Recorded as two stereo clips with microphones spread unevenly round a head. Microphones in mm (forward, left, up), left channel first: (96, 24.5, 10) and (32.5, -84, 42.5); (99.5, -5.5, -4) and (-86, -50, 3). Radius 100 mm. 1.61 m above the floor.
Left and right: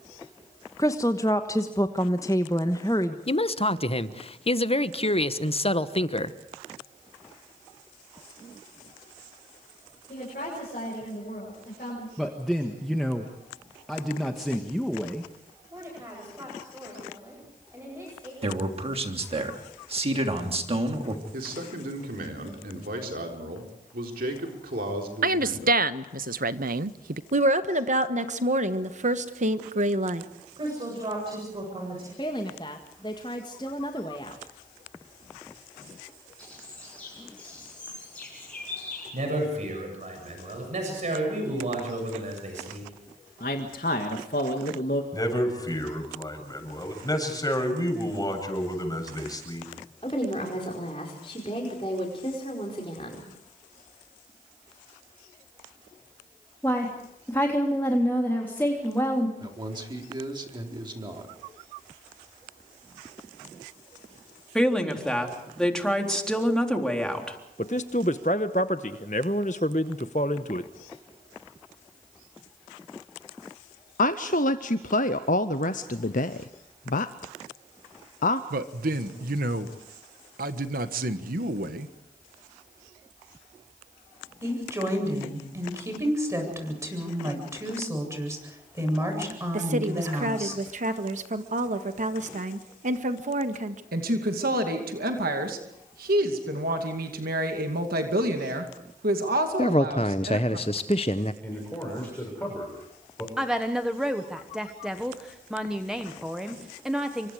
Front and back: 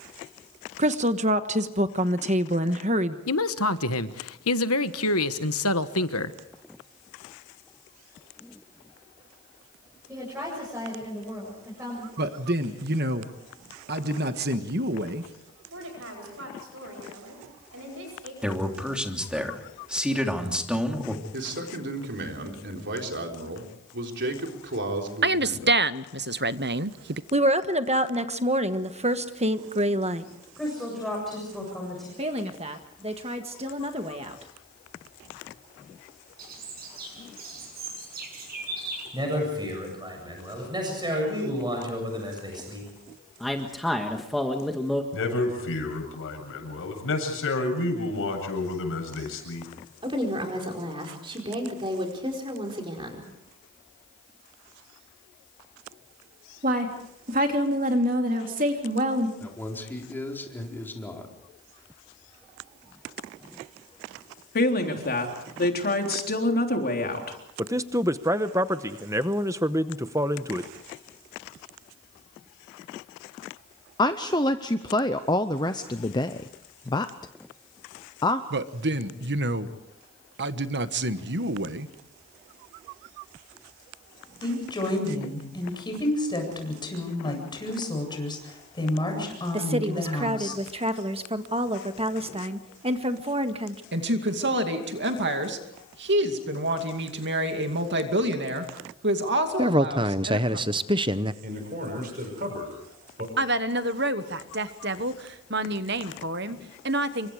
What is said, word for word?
Crystal dropped his book on the table and hurried. You must talk to him. He is a very curious and subtle thinker. We had tried society in the world. I found... But then, you know, I did not send you away. There were persons there, seated on stone or... His second in command and vice admiral was Jacob Claus. I understand, Missus Redmayne. He be we were up and about next morning in the first faint gray light. Crystal dropped his book on the table. Failing of that, they tried still another way out. Never fear, replied Manuel. If necessary, we will watch over them as they sleep. I'm tired of following little Mo... Never fear, replied Manuel. If necessary, we will watch over them as they sleep. Opening her eyes at last, she begged that they would kiss her once again. Why, if I could only let him know that I was safe and well... At once he is and is not. Failing of that, they tried still another way out. But this tube is private property, and everyone is forbidden to fall into it. I shall let you play all the rest of the day, but... Ah. But then, you know, I did not send you away. He joined in, and keeping step to the tune like two soldiers, they marched on. The city was crowded with travelers from all over Palestine and from foreign countries. And to consolidate two empires, he's been wanting me to marry a multi-billionaire who is also... Several times I had a suspicion that... In the corners to the cupboard. I've had another row with that deaf devil, my new name for him, and I think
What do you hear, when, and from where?
0.8 s a woman speaking: 140° left, 1.1 m
3.3 s a man speaking: 15° left, 1.2 m
10.1 s a woman speaking: 115° left, 6.5 m
12.2 s a man speaking: 155° left, 1.2 m
15.7 s a woman speaking: 165° left, 10 m
18.4 s a man speaking: 80° right, 3 m
21.3 s a man speaking: 140° right, 4 m
25.2 s a woman speaking: 135° right, 0.7 m
27.3 s a woman speaking: 110° right, 1.3 m
30.6 s a woman speaking: 75° right, 7.5 m
32.2 s a woman speaking: 130° left, 1.7 m
36.4 s a bird: 150° left, 7 m
39.1 s a man speaking: 100° right, 7.5 m
43.4 s a man speaking: 105° left, 1.5 m
45.1 s a man speaking: 5° right, 8 m
50.0 s a woman speaking: 125° left, 4.5 m
56.6 s a woman speaking: 140° left, 3 m
59.4 s a man speaking: 65° right, 4.5 m
64.5 s a woman speaking: 25° right, 3.5 m
67.6 s a man speaking: 120° left, 0.8 m
74.0 s a woman speaking: 85° left, 0.6 m
78.5 s a man speaking: 135° right, 1.3 m
84.4 s a woman speaking: 55° right, 8 m
89.5 s a woman speaking: 105° right, 1.8 m
93.9 s a woman speaking: 135° right, 2.5 m
99.6 s a man speaking: 125° left, 0.7 m
101.4 s a man speaking: 145° left, 6 m
103.4 s a woman speaking: 150° left, 1.3 m